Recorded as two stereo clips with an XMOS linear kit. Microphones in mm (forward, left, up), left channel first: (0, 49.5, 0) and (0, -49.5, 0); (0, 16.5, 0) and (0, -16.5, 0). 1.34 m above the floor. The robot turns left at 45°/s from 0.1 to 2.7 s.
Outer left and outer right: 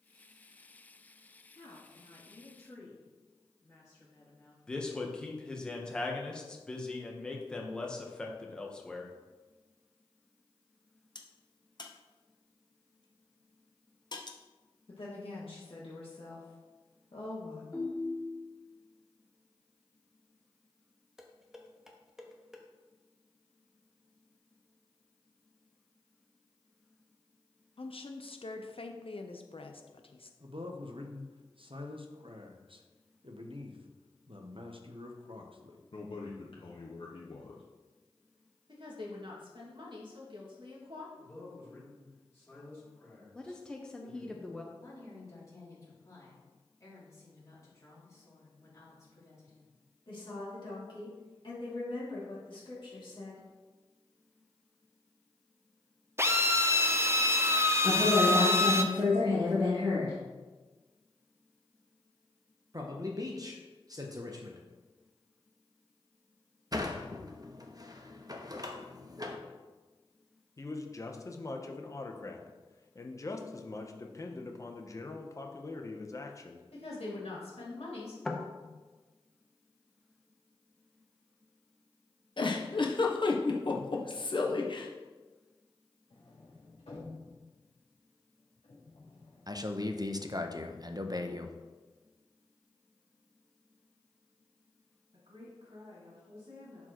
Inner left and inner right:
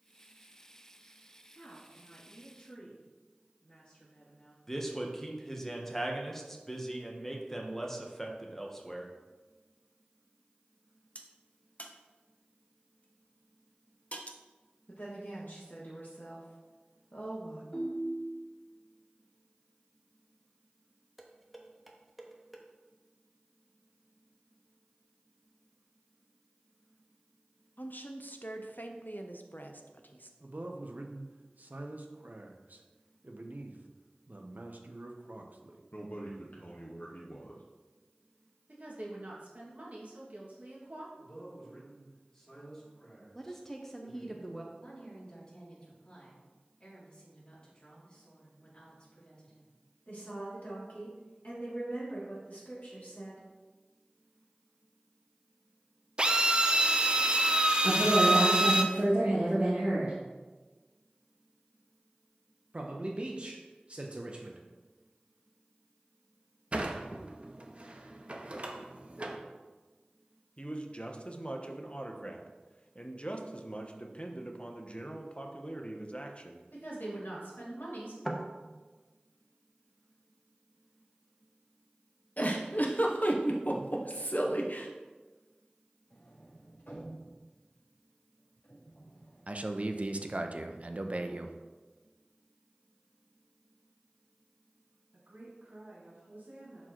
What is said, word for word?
This would keep his antagonists busy and make them less effective elsewhere. But then again, she said to herself, oh what? Unction stirred faintly in his breast, but he... Above was written, Silas Craggs, and beneath, the Master of Croxley. Nobody could tell me where he was. Because they would not spend money so guiltily in Quack. Above was written, Silas Craggs. Let us take some heed of the well. On hearing D'Artagnan's reply, Aramis seemed about to draw his sword when Alex prevented him. They saw the donkey, and they remembered what the scripture said. A tale about something further had ever been heard. Probably Beach, said Sir Richmond. He was just as much of an autocrat, and just as much dependent upon the general popularity of his action. Because they would not spend monies. I know, silly. I shall leave these to guard you and obey you.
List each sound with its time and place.
1.6 s a woman speaking: 80° left, 3 m; by 4.6 s 30° left, 3 m
4.7 s a man speaking: 10° left (ahead or behind), 1.0 m
11.2 s a crack: 45° left (ahead or behind), 0.7 m
14.9 s a woman speaking: 65° left (ahead or behind), 1.3 m
17.7 s a ringtone: 40° left (ahead or behind), 3.5 m
21.2 s dishes clattering: 5° right (ahead or behind), 0.8 m
27.8 s a woman speaking: 65° left (ahead or behind), 0.7 m
30.4 s a man speaking: 60° right (ahead or behind), 0.9 m
35.9 s a man speaking: 60° left (ahead or behind), 0.8 m
38.7 s a woman speaking: 50° right (ahead or behind), 2 m
41.2 s a man speaking: 25° left (ahead or behind), 3 m
43.4 s a woman speaking: 10° left (ahead or behind), 0.6 m
44.7 s a woman speaking: 35° left (ahead or behind), 3 m
50.1 s a woman speaking: 55° left (ahead or behind), 2.5 m
56.2 s a drill: 25° right (ahead or behind), 0.5 m
57.8 s a woman speaking: 40° right (ahead or behind), 2 m
62.7 s a man speaking: 35° right (ahead or behind), 0.7 m
66.7 s a sliding door: 40° right (ahead or behind), 0.7 m
70.6 s a man speaking: 35° left (ahead or behind), 0.8 m
76.7 s a woman speaking: 85° left, 2.5 m
78.2 s knocking: 5° left (ahead or behind), 0.8 m
82.4 s a giggle: 55° left (ahead or behind), 0.8 m
86.1 s a sliding door: 85° left, 2.5 m
89.5 s a man speaking: 40° right (ahead or behind), 0.6 m
95.1 s a woman speaking: 85° right, 2.5 m